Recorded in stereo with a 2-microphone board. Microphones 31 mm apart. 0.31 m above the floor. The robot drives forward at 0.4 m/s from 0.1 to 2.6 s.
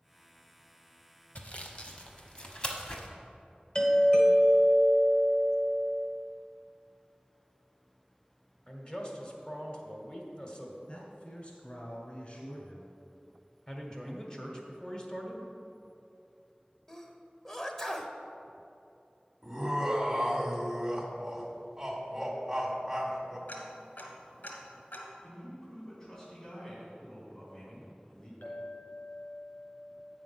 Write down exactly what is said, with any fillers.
I'm just as prone to the weakness of... That fierce growl reassured him. Had he joined the church before he started?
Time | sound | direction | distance
1.4 | sawing | 50° left (ahead or behind) | 0.8 m
3.8 | a doorbell | 25° left (ahead or behind) | 1.4 m
8.7 | a man speaking | 35° left (ahead or behind) | 1.4 m
10.9 | a man speaking | 45° left (ahead or behind) | 1.4 m
13.7 | a man speaking | 25° left (ahead or behind) | 1.4 m
16.9 | a sneeze | 20° left (ahead or behind) | 0.9 m
19.4 | laughter | 5° right (ahead or behind) | 1.7 m
23.5 | ticking | 80° left | 1.5 m
25.2 | a man speaking | 25° left (ahead or behind) | 3 m
28.4 | a clink | 75° left (ahead or behind) | 3 m